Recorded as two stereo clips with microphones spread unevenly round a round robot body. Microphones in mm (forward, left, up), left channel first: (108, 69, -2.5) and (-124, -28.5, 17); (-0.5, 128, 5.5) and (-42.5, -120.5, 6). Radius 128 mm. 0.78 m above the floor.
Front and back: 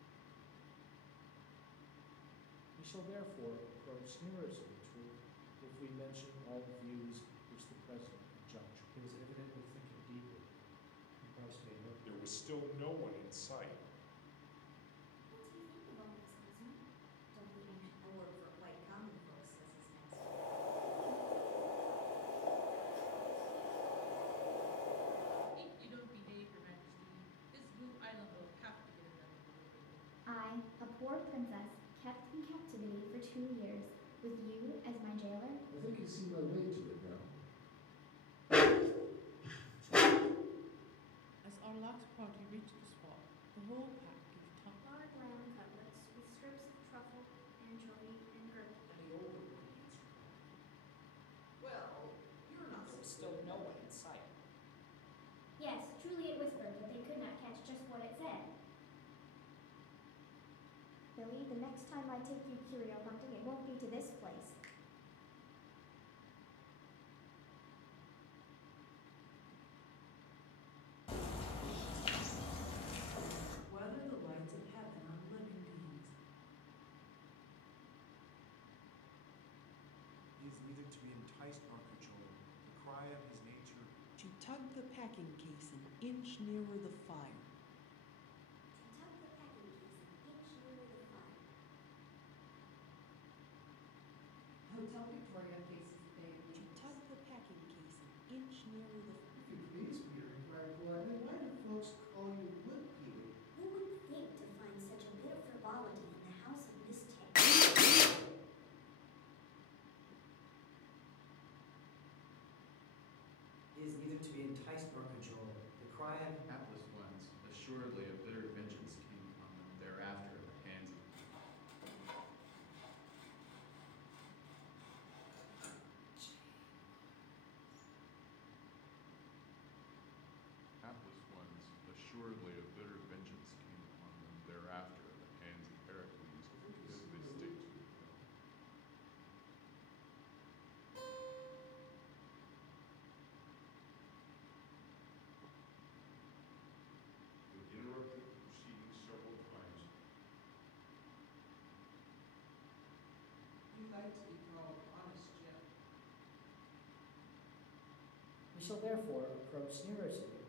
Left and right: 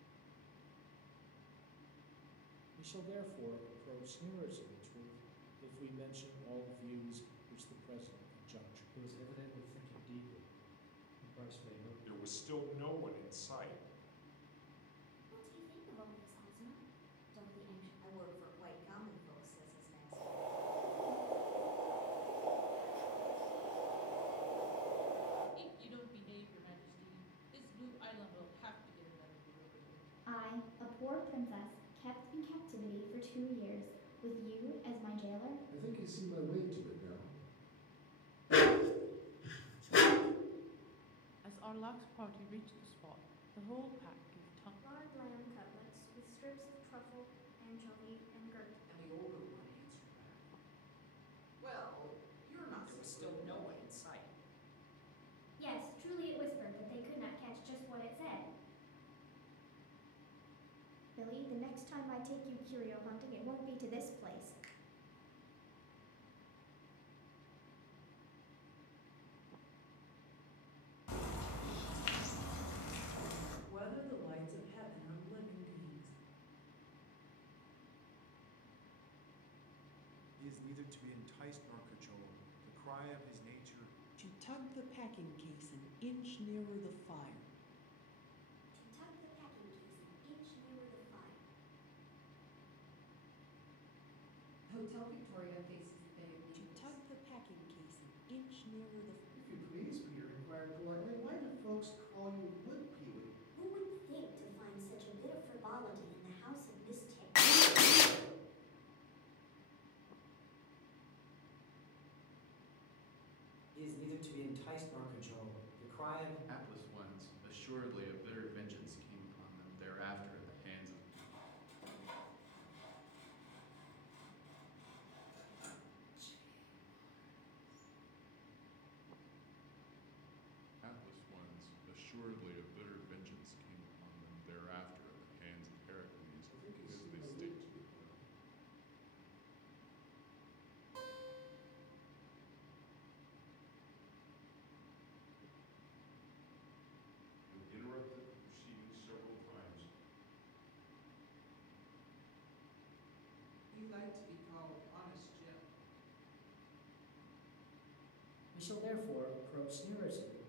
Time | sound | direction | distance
2.8 | a man speaking | 55° right | 0.6 m
8.9 | a man speaking | 145° left | 0.8 m
12.1 | a man speaking | 75° left | 0.9 m
15.3 | a woman speaking | 155° right | 1.1 m
18.0 | a woman speaking | 155° left | 2 m
20.1 | boiling | 25° right | 2.5 m
25.6 | a woman speaking | 150° left | 1.0 m
30.3 | a woman speaking | 145° left | 0.9 m
35.7 | a man speaking | 115° right | 1.2 m
38.5 | a dog barking | 110° left | 0.7 m
41.4 | a woman speaking | 160° left | 0.5 m
44.8 | a woman speaking | 160° left | 1.5 m
48.9 | a woman speaking | 45° right | 2.5 m
52.9 | a man speaking | 80° left | 0.9 m
55.6 | a woman speaking | 85° left | 1.5 m
61.2 | a woman speaking | 55° right | 0.7 m
64.6 | a finger snap | 130° right | 1.0 m
71.1 | a bird | 90° left | 1.1 m
73.7 | a woman speaking | 20° left | 2 m
80.4 | a man speaking | 135° right | 0.8 m
84.2 | a woman speaking | 45° left | 0.5 m
88.7 | a woman speaking | 60° right | 2 m
94.7 | a woman speaking | 120° right | 1.1 m
96.5 | a woman speaking | 140° left | 0.6 m
99.3 | a man speaking | 150° right | 3 m
103.6 | a woman speaking | 70° left | 2.0 m
107.3 | a drill | 80° left | 0.7 m
113.8 | a man speaking | 150° left | 1.9 m
116.5 | a man speaking | 110° right | 1.3 m
121.1 | sawing | 15° left | 1.9 m
126.2 | whispering | 5° left | 1.7 m
130.8 | a man speaking | 55° right | 0.6 m
136.5 | a man speaking | 155° right | 3 m
140.9 | a guitar | 95° right | 1.9 m
147.5 | a man speaking | 20° right | 2.5 m
153.7 | a woman speaking | 120° right | 1.5 m
158.5 | a man speaking | 100° left | 1.2 m